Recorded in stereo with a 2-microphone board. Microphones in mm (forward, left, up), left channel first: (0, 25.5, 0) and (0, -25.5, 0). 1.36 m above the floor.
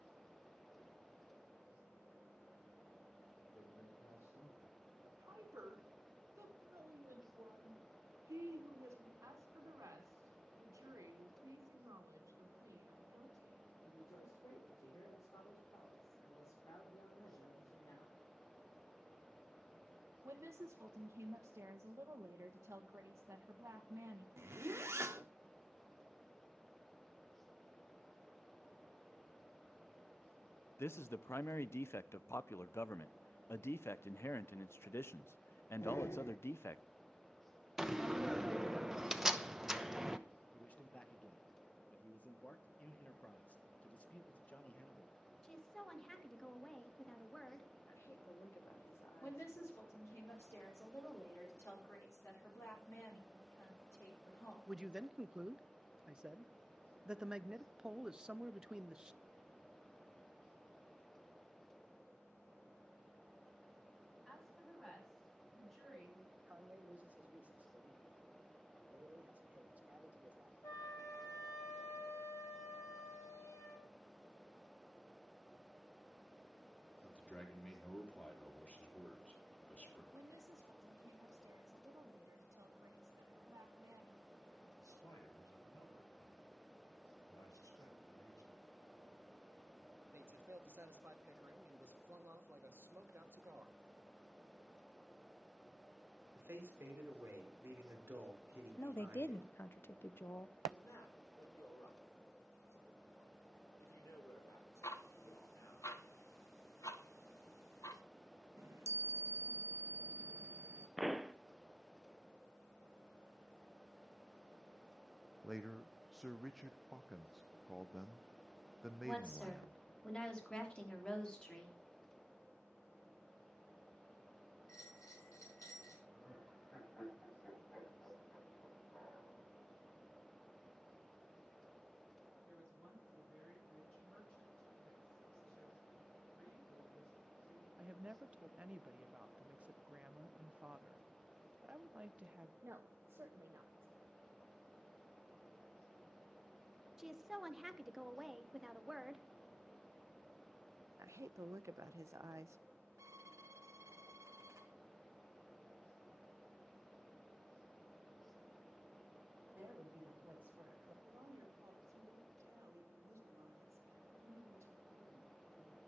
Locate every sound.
3.5 s a man speaking: 60° left (ahead or behind), 5 m; by 4.9 s 50° left (ahead or behind), 6 m
5.0 s a woman speaking: 60° right (ahead or behind), 4.5 m
9.2 s a woman speaking: 80° right, 4 m
13.8 s a man speaking: 80° left, 4 m
20.2 s a woman speaking: 70° right (ahead or behind), 1.6 m
24.4 s a zipper: 55° right (ahead or behind), 1.3 m
30.8 s a man speaking: 50° left (ahead or behind), 0.6 m
35.8 s breathing: 55° left (ahead or behind), 1.2 m
37.8 s a door slam: 10° right (ahead or behind), 0.9 m
40.5 s a man speaking: 25° left (ahead or behind), 1.2 m
45.4 s a woman speaking: 15° left (ahead or behind), 2.5 m
47.9 s a woman speaking: 55° left (ahead or behind), 2.5 m
49.2 s a woman speaking: 55° left (ahead or behind), 4 m
54.7 s a man speaking: 15° right (ahead or behind), 0.5 m
59.2 s a whoosh: 10° left (ahead or behind), 9 m
64.2 s a woman speaking: 5° left (ahead or behind), 9.5 m
66.5 s a man speaking: 25° right (ahead or behind), 2.0 m
70.6 s a flute: 65° left (ahead or behind), 6 m
77.0 s a man speaking: 25° left (ahead or behind), 3.5 m
80.1 s a woman speaking: 80° right, 2.5 m
84.8 s a man speaking: 90° left, 7.5 m
90.1 s a man speaking: 45° right (ahead or behind), 1.7 m
96.3 s a man speaking: 45° right (ahead or behind), 4 m
98.8 s a woman speaking: 45° left (ahead or behind), 0.8 m
100.7 s a man speaking: 60° left (ahead or behind), 3.5 m
104.8 s ticking: 75° left (ahead or behind), 1.5 m
108.6 s a chime: 65° right (ahead or behind), 0.9 m
111.0 s a pop: 5° right (ahead or behind), 1.0 m
115.4 s a man speaking: centre (ahead or behind), 0.6 m
119.0 s a woman speaking: 15° left (ahead or behind), 3.5 m
124.7 s a bell: 80° left, 6.5 m
126.1 s laughter: 20° left (ahead or behind), 8 m
132.4 s a woman speaking: 15° left (ahead or behind), 8.5 m
137.8 s a woman speaking: 25° right (ahead or behind), 0.7 m
142.6 s a woman speaking: 50° right (ahead or behind), 1.2 m
147.0 s a woman speaking: 5° right (ahead or behind), 1.3 m
151.0 s a woman speaking: 65° right (ahead or behind), 0.6 m
153.0 s a violin: 65° right (ahead or behind), 1.8 m
159.6 s a woman speaking: 30° right (ahead or behind), 5 m
161.0 s a woman speaking: 60° right (ahead or behind), 4 m